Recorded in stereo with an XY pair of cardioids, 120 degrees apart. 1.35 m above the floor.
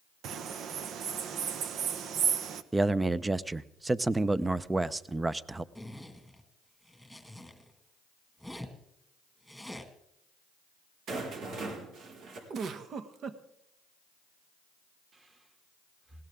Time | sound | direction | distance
0.2 | a bird | 65° right | 1.0 m
2.7 | a man speaking | 15° right | 0.6 m
5.8 | a zipper | straight ahead | 1.9 m
11.1 | a rattle | 60° right | 4.5 m
12.5 | a giggle | 50° right | 1.2 m
15.1 | breathing | 25° right | 2.5 m